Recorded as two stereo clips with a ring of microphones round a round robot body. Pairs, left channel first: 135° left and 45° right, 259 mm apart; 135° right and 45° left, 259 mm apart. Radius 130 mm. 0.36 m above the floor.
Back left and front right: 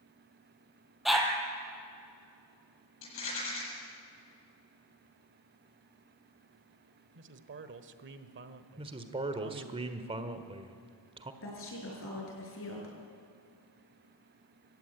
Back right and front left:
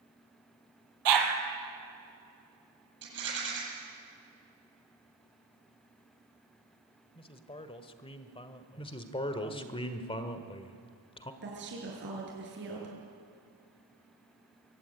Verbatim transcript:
Missus Bartle screamed violently. Missus Bartle screamed violently. Tom- Bathsheba followed to the field.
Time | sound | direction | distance
1.1 | a dog barking | 45° left | 2.5 m
3.0 | a rattle | 95° left | 9 m
7.2 | a man speaking | 70° right | 1.3 m
8.8 | a man speaking | 90° right | 1.5 m
11.4 | a woman speaking | 95° left | 7 m